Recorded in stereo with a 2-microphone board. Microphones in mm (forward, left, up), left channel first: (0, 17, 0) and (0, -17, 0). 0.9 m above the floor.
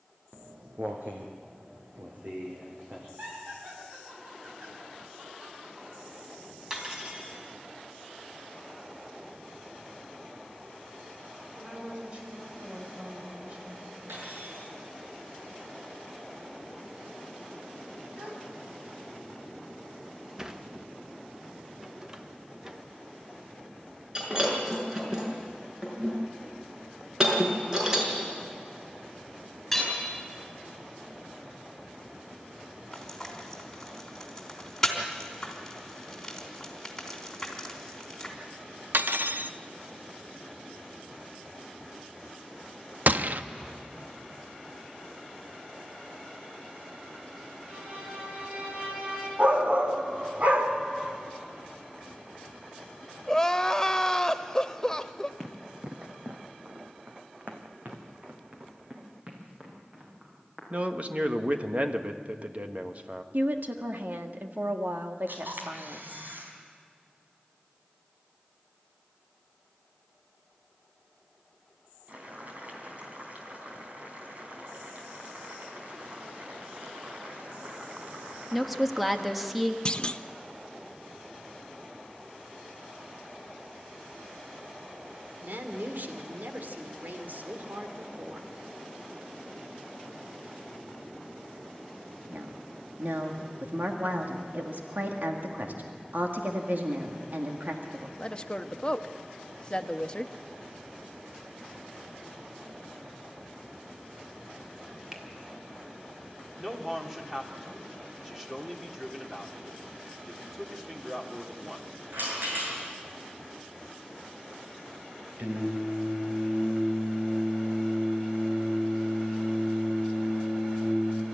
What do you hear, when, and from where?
0.3 s footsteps: 70° right (ahead or behind), 2.5 m; by 3.1 s 35° right (ahead or behind), 5 m
3.2 s laughter: 55° right (ahead or behind), 5.5 m
6.7 s cutlery clinking: 20° right (ahead or behind), 5 m
11.6 s a woman speaking: 35° right (ahead or behind), 5 m
14.1 s cutlery clinking: 85° right, 8 m
18.2 s a gasp: 45° right (ahead or behind), 3.5 m
20.4 s a sliding door: 15° right (ahead or behind), 1.0 m
24.1 s breaking glass: 20° right (ahead or behind), 5.5 m
29.7 s hammering: 5° left (ahead or behind), 8.5 m
32.9 s frying: 10° left (ahead or behind), 3.5 m
38.9 s cutlery clinking: 80° right, 0.9 m
43.1 s a gunshot: 55° right (ahead or behind), 0.6 m
47.7 s a violin: 35° right (ahead or behind), 5 m
49.4 s a shout: 45° right (ahead or behind), 2.5 m
53.3 s crying: 15° left (ahead or behind), 0.7 m
55.4 s running footsteps: 15° right (ahead or behind), 2 m; by 60.6 s 30° right (ahead or behind), 7 m
60.7 s a man speaking: 45° right (ahead or behind), 1.4 m
63.3 s a woman speaking: 65° right (ahead or behind), 1.7 m
65.3 s a camera shutter: 75° right (ahead or behind), 4 m
72.1 s boiling: 50° right (ahead or behind), 3.5 m
78.5 s a woman speaking: centre (ahead or behind), 1.2 m
79.8 s a clunk: 30° left (ahead or behind), 0.6 m
85.4 s a woman speaking: 70° right (ahead or behind), 2.5 m
92.3 s a woman speaking: 65° right (ahead or behind), 1.9 m
98.2 s a woman speaking: 30° left (ahead or behind), 0.9 m
105.1 s a finger snap: 15° right (ahead or behind), 2.5 m
106.6 s a man speaking: 10° right (ahead or behind), 2.5 m
112.1 s a rattle: 70° right (ahead or behind), 7 m
115.4 s singing: 70° right (ahead or behind), 3.5 m